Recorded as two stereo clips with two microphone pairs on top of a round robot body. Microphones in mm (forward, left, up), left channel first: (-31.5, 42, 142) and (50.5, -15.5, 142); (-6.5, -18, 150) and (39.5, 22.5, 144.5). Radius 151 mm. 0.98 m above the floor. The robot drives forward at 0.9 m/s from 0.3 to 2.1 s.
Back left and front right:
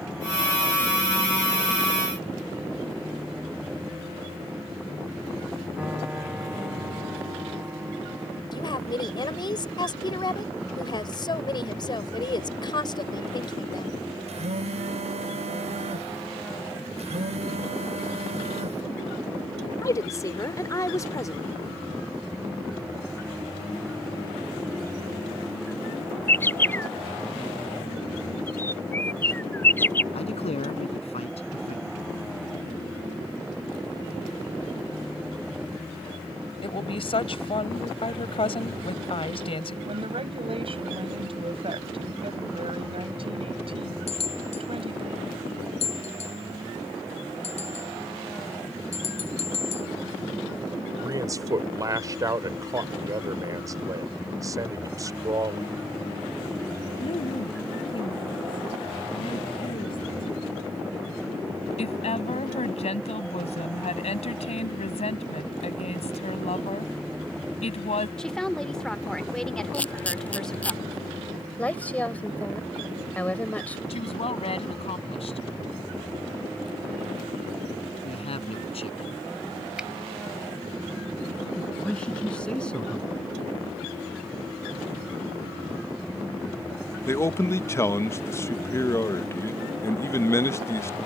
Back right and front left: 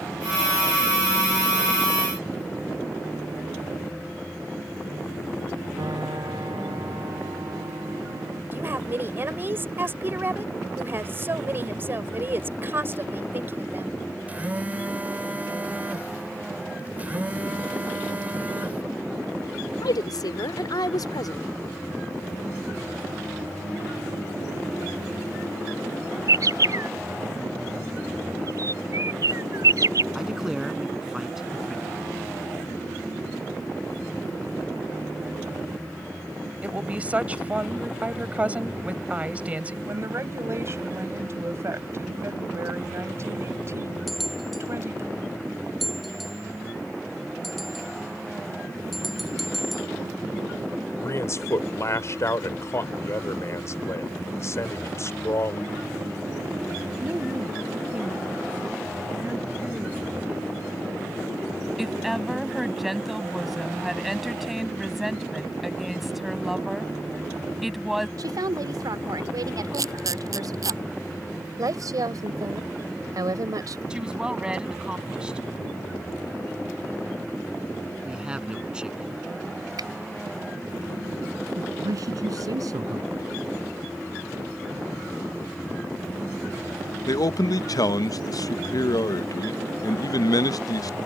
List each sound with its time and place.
5.8 s a piano: 40° left
8.5 s a woman speaking: 100° left
14.3 s a phone buzzing: 25° right
19.8 s a woman speaking: 155° right
26.3 s a bird: 75° left
30.1 s a man speaking: 125° left
36.6 s a woman speaking: 110° left
39.9 s a woman speaking: straight ahead
44.1 s a bell: 135° left
51.0 s a man speaking: 95° right
57.0 s a woman speaking: 110° left
61.8 s a woman speaking: 130° left
68.2 s a woman speaking: 60° left
69.7 s a camera shutter: 70° left
71.6 s a woman speaking: 70° left
73.9 s a woman speaking: 120° left
78.0 s a woman speaking: 120° left
79.8 s a finger snap: 45° left
81.6 s a man speaking: 65° left
87.1 s a man speaking: 150° right